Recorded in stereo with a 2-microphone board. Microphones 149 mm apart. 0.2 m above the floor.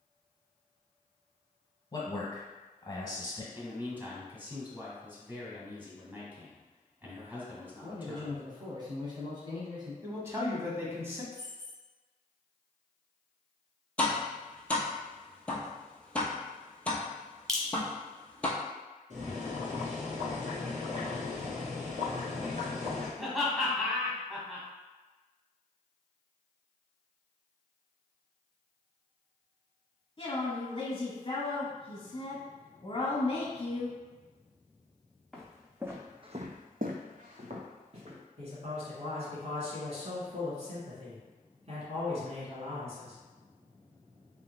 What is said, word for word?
What work? I asked In the meantime, Kasim's wife was very uneasy when night came, and her husband was not Welcome to Children of the Force, in which the most dangerous... It will tell you that they can simply... Get on, you lazy fellow, he said, or I'll make you. He supposed it was because she was so full of sympathy and always made allowances.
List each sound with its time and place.
1.9 s a man speaking: 25° left (ahead or behind), 1.1 m
3.5 s a man speaking: 15° right (ahead or behind), 1.4 m
7.8 s a man speaking: 30° right (ahead or behind), 1.7 m
10.0 s a man speaking: 20° right (ahead or behind), 1.0 m
11.3 s keys jangling: 30° right (ahead or behind), 1.2 m
14.0 s tapping: 10° left (ahead or behind), 0.8 m
17.5 s dripping: 5° left (ahead or behind), 1.2 m
19.1 s boiling: 55° right (ahead or behind), 1.7 m
23.2 s laughter: centre (ahead or behind), 1.0 m
30.2 s a woman speaking: 30° left (ahead or behind), 1.4 m
35.3 s footsteps: centre (ahead or behind), 1.1 m; by 38.2 s 45° right (ahead or behind), 1.6 m
38.4 s a man speaking: 50° right (ahead or behind), 1.9 m